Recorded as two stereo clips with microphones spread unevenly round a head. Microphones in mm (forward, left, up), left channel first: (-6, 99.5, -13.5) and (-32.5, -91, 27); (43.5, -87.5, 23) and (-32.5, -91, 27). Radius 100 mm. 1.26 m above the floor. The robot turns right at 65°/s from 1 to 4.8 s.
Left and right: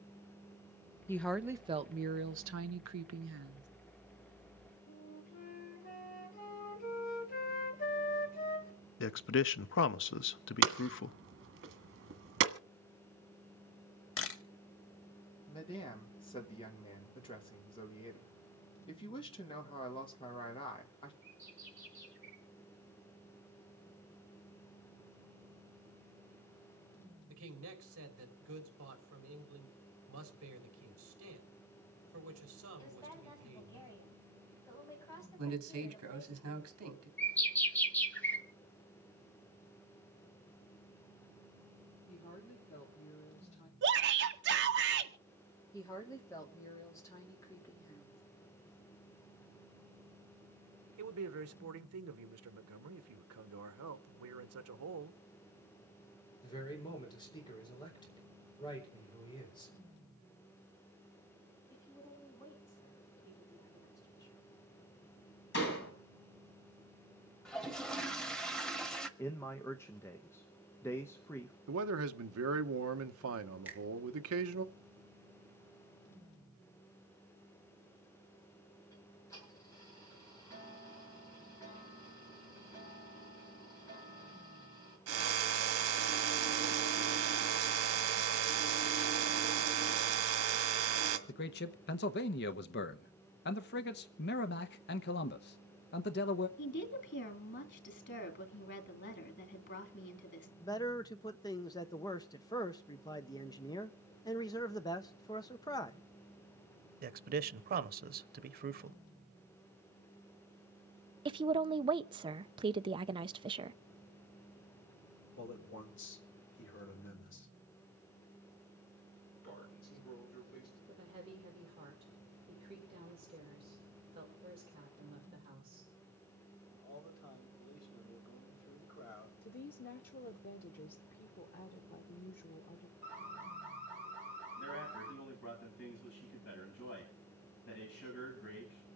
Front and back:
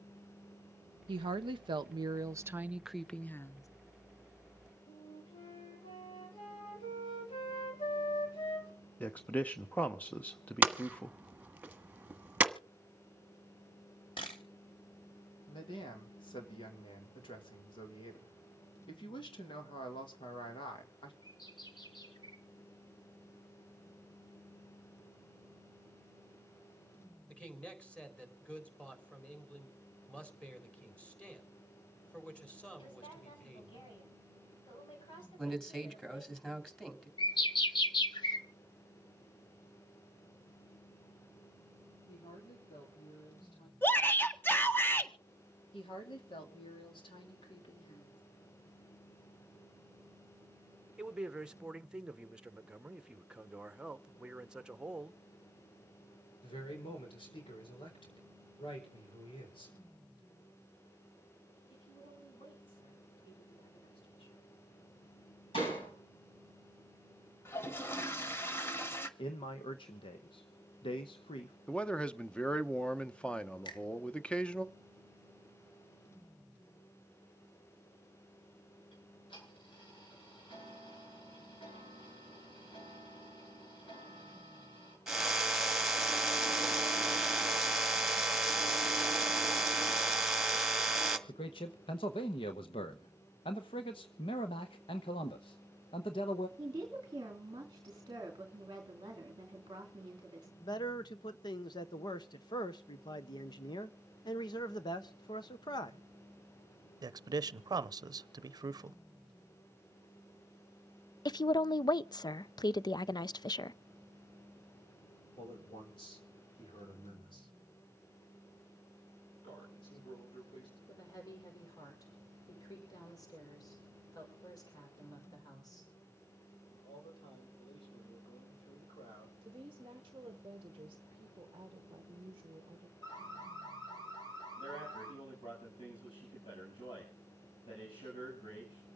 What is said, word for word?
He hardly felt Muriel's tiny creeping hands. The expedition promises to be fruitful. Madame, said the young man, addressing Zoieta, if you wish to know how I lost my right eye, I... The king next said that goods bought from England must bear the king's stamp, for which a sum was to be paid. Splendid sage-grouse is now extinct. He hardly felt Muriel's tiny... What are you doing? He hardly felt Muriel's tiny creeping hands. It would be a very sporting thing of you, Mister Montgomery, if you would come to our help. We are in such a hole. The very moment a speaker is elected, write me who he is. If you would only wait, sir, pleaded the Archbishop. In my urchin days, days free. The weather has been very warm and fine on the whole, with occasional... The great ship Pennsylvania was burned, and the frigates Merrimac and Columbus, and the Delaware... He did appear much disturbed when he read the letter that had brought me into this. Better to put things at the worst at first, replied the engineer, and reserve the best for a surprise. The expedition promises to be fruitful. If you would only wait, sir, pleaded the agonized Fisher. All at once, he heard a menace. Gardens and groves are wasted. With a heavy, heavy heart, he creaked down the stairs, felt for his cap, and left the house. All the time, police were going through the crowd. For these natural advantages, people outed like the usual other. Thereafter, he only brought them things which he could better enjoy. That is, sugar, grapes,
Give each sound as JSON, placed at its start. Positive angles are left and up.
{"t": 1.1, "sound": "a woman speaking", "azimuth_deg": 155, "distance_m": 0.9}
{"t": 4.9, "sound": "a flute", "azimuth_deg": 35, "distance_m": 2.5}
{"t": 9.0, "sound": "a man speaking", "azimuth_deg": 80, "distance_m": 0.6}
{"t": 10.6, "sound": "hammering", "azimuth_deg": -105, "distance_m": 1.4}
{"t": 14.2, "sound": "a camera shutter", "azimuth_deg": 55, "distance_m": 1.4}
{"t": 15.5, "sound": "a man speaking", "azimuth_deg": 20, "distance_m": 2.5}
{"t": 21.2, "sound": "a bird", "azimuth_deg": -20, "distance_m": 9.0}
{"t": 27.3, "sound": "a man speaking", "azimuth_deg": -70, "distance_m": 4.0}
{"t": 32.8, "sound": "a woman speaking", "azimuth_deg": 5, "distance_m": 6.5}
{"t": 35.4, "sound": "a man speaking", "azimuth_deg": -80, "distance_m": 3.0}
{"t": 37.2, "sound": "a bird", "azimuth_deg": -5, "distance_m": 1.2}
{"t": 42.1, "sound": "a woman speaking", "azimuth_deg": 25, "distance_m": 3.5}
{"t": 43.8, "sound": "a shout", "azimuth_deg": -60, "distance_m": 1.8}
{"t": 45.7, "sound": "a woman speaking", "azimuth_deg": 5, "distance_m": 3.0}
{"t": 51.0, "sound": "a man speaking", "azimuth_deg": -95, "distance_m": 1.1}
{"t": 56.4, "sound": "a man speaking", "azimuth_deg": 10, "distance_m": 3.5}
{"t": 61.7, "sound": "a woman speaking", "azimuth_deg": 5, "distance_m": 7.5}
{"t": 65.5, "sound": "a door slam", "azimuth_deg": 40, "distance_m": 6.5}
{"t": 67.5, "sound": "a toilet flushing", "azimuth_deg": -25, "distance_m": 1.1}
{"t": 69.2, "sound": "a man speaking", "azimuth_deg": 0, "distance_m": 0.8}
{"t": 71.7, "sound": "a man speaking", "azimuth_deg": -75, "distance_m": 1.0}
{"t": 73.7, "sound": "a finger snap", "azimuth_deg": -15, "distance_m": 1.5}
{"t": 78.9, "sound": "ticking", "azimuth_deg": 5, "distance_m": 8.0}
{"t": 85.1, "sound": "a drill", "azimuth_deg": -90, "distance_m": 1.9}
{"t": 91.3, "sound": "a man speaking", "azimuth_deg": 40, "distance_m": 0.8}
{"t": 96.6, "sound": "a woman speaking", "azimuth_deg": 110, "distance_m": 2.5}
{"t": 100.6, "sound": "a man speaking", "azimuth_deg": 20, "distance_m": 0.9}
{"t": 107.0, "sound": "a man speaking", "azimuth_deg": -145, "distance_m": 0.7}
{"t": 111.2, "sound": "a woman speaking", "azimuth_deg": -25, "distance_m": 0.5}
{"t": 115.4, "sound": "a man speaking", "azimuth_deg": 50, "distance_m": 3.5}
{"t": 119.4, "sound": "a man speaking", "azimuth_deg": 35, "distance_m": 6.5}
{"t": 120.9, "sound": "a woman speaking", "azimuth_deg": -30, "distance_m": 5.5}
{"t": 126.7, "sound": "a man speaking", "azimuth_deg": 35, "distance_m": 5.5}
{"t": 129.4, "sound": "a woman speaking", "azimuth_deg": 115, "distance_m": 1.0}
{"t": 133.0, "sound": "an alarm", "azimuth_deg": -15, "distance_m": 8.0}
{"t": 134.6, "sound": "a man speaking", "azimuth_deg": 40, "distance_m": 6.5}